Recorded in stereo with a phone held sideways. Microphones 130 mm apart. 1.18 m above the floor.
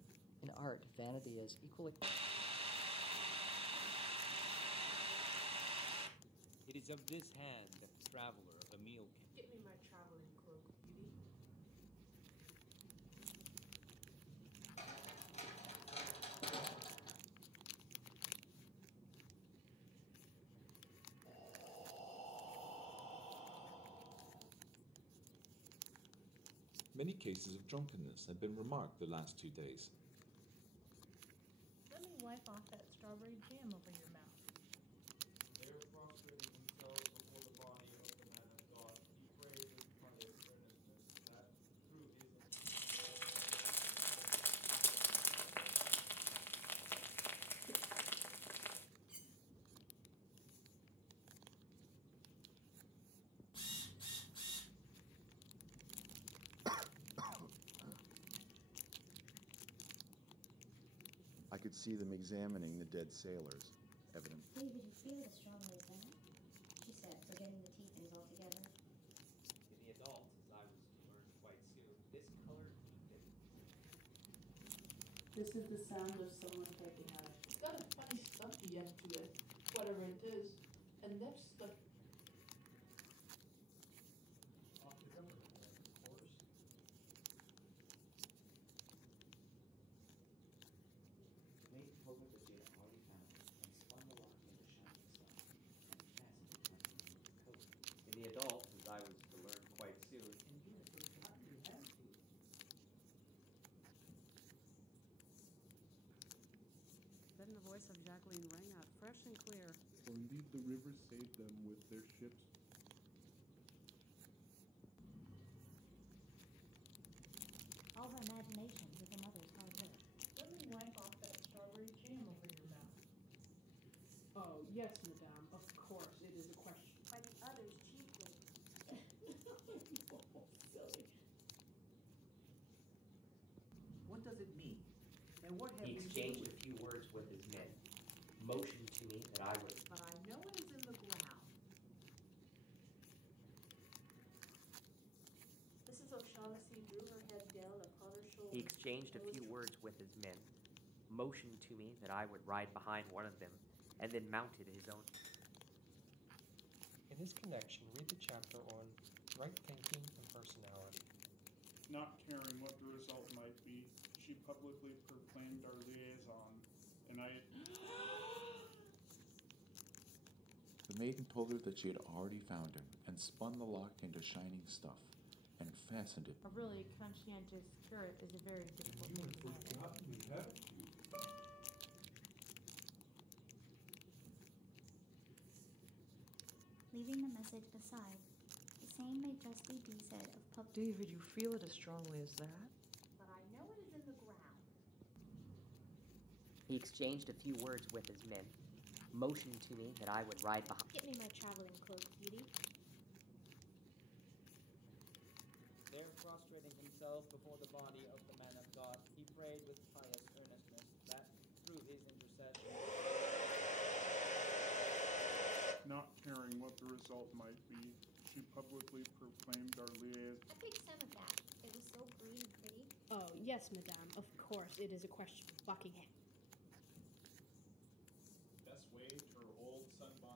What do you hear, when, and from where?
0.4 s a man speaking: 45° left (ahead or behind), 0.6 m
2.0 s a hiss: 45° right (ahead or behind), 1.8 m
6.7 s a man speaking: 55° left (ahead or behind), 0.5 m
9.3 s a woman speaking: 20° right (ahead or behind), 3.5 m
14.8 s footsteps: 70° left (ahead or behind), 3.5 m; by 17.2 s 35° left (ahead or behind), 1.9 m
21.2 s breathing: 65° left (ahead or behind), 4 m
26.9 s a man speaking: 55° right (ahead or behind), 0.9 m
31.9 s a woman speaking: 20° right (ahead or behind), 1.6 m
35.6 s a man speaking: 70° left (ahead or behind), 8 m
42.5 s frying: 15° left (ahead or behind), 1.2 m
49.1 s cutlery clinking: 10° right (ahead or behind), 1.5 m
53.5 s a drill: 45° left (ahead or behind), 6 m
56.6 s a cough: 35° right (ahead or behind), 0.6 m
61.5 s a man speaking: 35° right (ahead or behind), 0.5 m
64.5 s a woman speaking: 55° left (ahead or behind), 7 m
69.7 s a man speaking: 70° left (ahead or behind), 3.5 m
73.5 s typing on a keyboard: 40° left (ahead or behind), 8 m
77.5 s a woman speaking: 75° left (ahead or behind), 5 m
80.8 s a whoosh: 35° left (ahead or behind), 0.7 m
84.8 s a man speaking: 80° left, 7.5 m
91.6 s a man speaking: 65° left (ahead or behind), 4 m
98.1 s a man speaking: 10° left (ahead or behind), 1.6 m
100.5 s a man speaking: 50° left (ahead or behind), 6.5 m
107.4 s a woman speaking: 20° left (ahead or behind), 0.6 m
110.1 s a man speaking: 20° right (ahead or behind), 0.8 m
118.0 s a woman speaking: 40° left (ahead or behind), 1.1 m
120.4 s a woman speaking: 20° right (ahead or behind), 4 m
124.3 s a woman speaking: 65° left (ahead or behind), 1.8 m
127.1 s a woman speaking: 15° left (ahead or behind), 2.5 m
128.9 s a giggle: 75° left (ahead or behind), 7.5 m
134.1 s a man speaking: 15° right (ahead or behind), 2.5 m
135.8 s a man speaking: 75° left (ahead or behind), 6.5 m
139.9 s a woman speaking: centre (ahead or behind), 4 m
145.9 s a woman speaking: 20° left (ahead or behind), 3 m
148.5 s a man speaking: 15° right (ahead or behind), 0.9 m
155.1 s a clink: 60° left (ahead or behind), 1.6 m
157.1 s a man speaking: 65° right (ahead or behind), 1.1 m
161.9 s a man speaking: 65° left (ahead or behind), 1.9 m
167.5 s a gasp: 55° left (ahead or behind), 2.0 m
170.9 s a man speaking: 45° right (ahead or behind), 0.8 m
176.4 s a woman speaking: 40° left (ahead or behind), 1.2 m
178.8 s a man speaking: 70° left (ahead or behind), 5 m
181.1 s a guitar: 20° left (ahead or behind), 5 m
186.9 s a woman speaking: 15° right (ahead or behind), 2.0 m
190.7 s a woman speaking: 10° right (ahead or behind), 1.0 m
193.2 s a woman speaking: centre (ahead or behind), 2.5 m
196.7 s a man speaking: 30° right (ahead or behind), 0.8 m
200.9 s a woman speaking: 65° left (ahead or behind), 0.8 m
205.9 s a man speaking: 55° left (ahead or behind), 1.4 m
212.5 s a hair dryer: 90° left, 1.4 m
215.8 s a man speaking: 35° right (ahead or behind), 0.8 m
220.5 s a woman speaking: 35° right (ahead or behind), 2 m
223.1 s a woman speaking: 70° left (ahead or behind), 0.6 m
228.7 s a man speaking: 55° left (ahead or behind), 5.5 m